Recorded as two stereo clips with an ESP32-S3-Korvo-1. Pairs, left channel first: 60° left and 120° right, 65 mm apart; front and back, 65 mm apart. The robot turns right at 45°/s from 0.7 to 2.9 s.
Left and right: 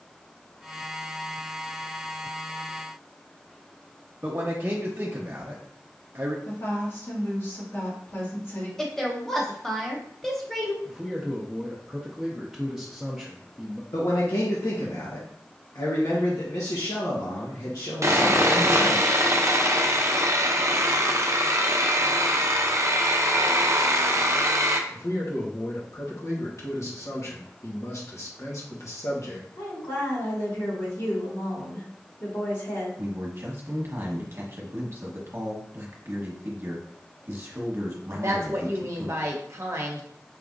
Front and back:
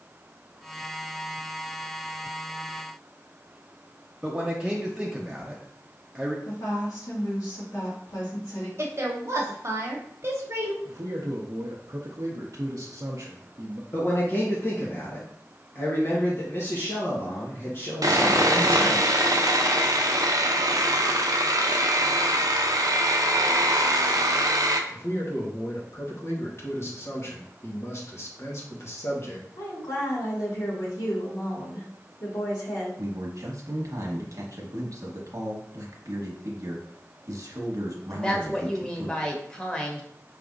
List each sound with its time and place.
4.2 s a man speaking: 110° right, 0.7 m
6.5 s a woman speaking: 10° left, 1.9 m
8.8 s a woman speaking: 145° left, 1.2 m
10.8 s a man speaking: 160° left, 0.7 m
13.9 s a man speaking: 45° left, 1.0 m
18.0 s sawing: 160° right, 0.5 m
24.9 s a man speaking: 35° left, 1.2 m
29.6 s a woman speaking: 20° left, 2.0 m
33.0 s a man speaking: 165° right, 1.1 m
38.1 s a woman speaking: 75° right, 1.0 m